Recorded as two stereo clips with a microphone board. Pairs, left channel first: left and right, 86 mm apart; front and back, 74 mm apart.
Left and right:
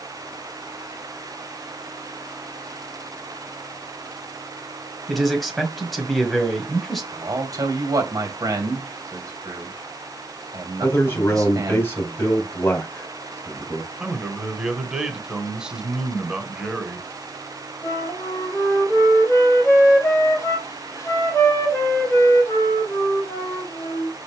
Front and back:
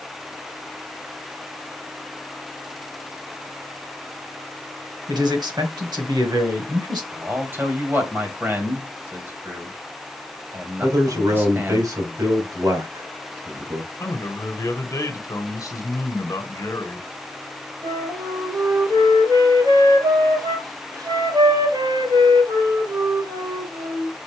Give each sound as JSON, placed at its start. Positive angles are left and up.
{"t": 5.1, "sound": "a man speaking", "azimuth_deg": 180, "distance_m": 1.8}
{"t": 7.1, "sound": "a man speaking", "azimuth_deg": -125, "distance_m": 2.0}
{"t": 10.8, "sound": "a man speaking", "azimuth_deg": 150, "distance_m": 2.5}
{"t": 14.0, "sound": "a man speaking", "azimuth_deg": -10, "distance_m": 1.4}
{"t": 17.8, "sound": "a flute", "azimuth_deg": 145, "distance_m": 2.5}